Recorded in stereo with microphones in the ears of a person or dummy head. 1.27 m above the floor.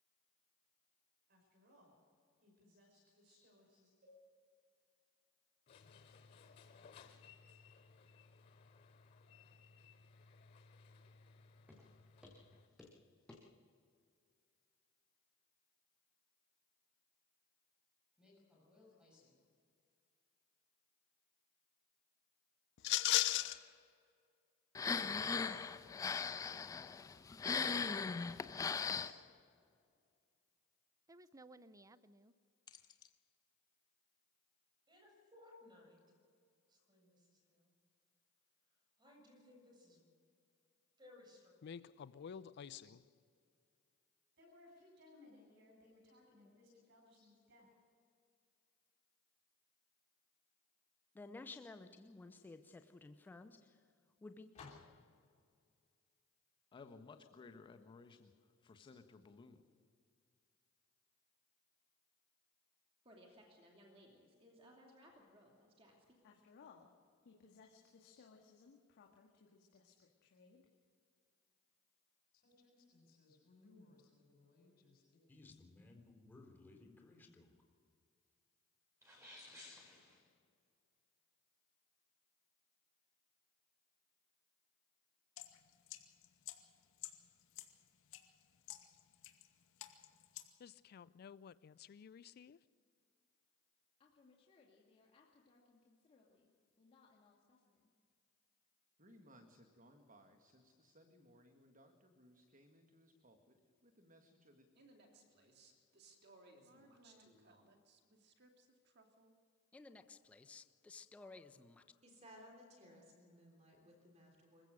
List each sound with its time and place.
1.3 s a woman speaking: 60° right (ahead or behind), 6 m
4.0 s a cowbell: 60° right (ahead or behind), 7.5 m
5.7 s a squeak: 25° left (ahead or behind), 1.1 m
11.7 s footsteps: 15° right (ahead or behind), 4 m; by 13.5 s centre (ahead or behind), 3 m
18.2 s a man speaking: 10° right (ahead or behind), 6.5 m
22.8 s a rattle: 65° left (ahead or behind), 1.2 m
24.8 s breathing: 15° left (ahead or behind), 0.7 m
31.1 s a woman speaking: 25° right (ahead or behind), 0.5 m
32.7 s keys jangling: 20° left (ahead or behind), 1.8 m
34.9 s a woman speaking: 30° right (ahead or behind), 7.5 m
41.6 s a man speaking: 55° left (ahead or behind), 0.8 m
44.4 s a woman speaking: 65° right (ahead or behind), 8.5 m
51.1 s a woman speaking: 10° left (ahead or behind), 0.9 m
54.5 s a door slam: 35° left (ahead or behind), 3 m
56.7 s a man speaking: 20° left (ahead or behind), 1.4 m
63.0 s a woman speaking: 35° right (ahead or behind), 3 m
66.2 s a woman speaking: 50° left (ahead or behind), 2.0 m
72.3 s a woman speaking: 50° left (ahead or behind), 7 m
75.3 s a man speaking: 5° left (ahead or behind), 4 m
79.0 s a sneeze: 20° right (ahead or behind), 5 m
85.4 s dripping: 70° left (ahead or behind), 2 m
90.6 s a woman speaking: 45° left (ahead or behind), 0.5 m
94.0 s a woman speaking: 35° left (ahead or behind), 2.5 m
99.0 s a man speaking: 45° right (ahead or behind), 2 m
104.8 s a man speaking: 65° right (ahead or behind), 3.5 m
106.6 s a woman speaking: 70° right (ahead or behind), 2.5 m
109.7 s a man speaking: 5° left (ahead or behind), 1.1 m
112.0 s a woman speaking: 45° right (ahead or behind), 3.5 m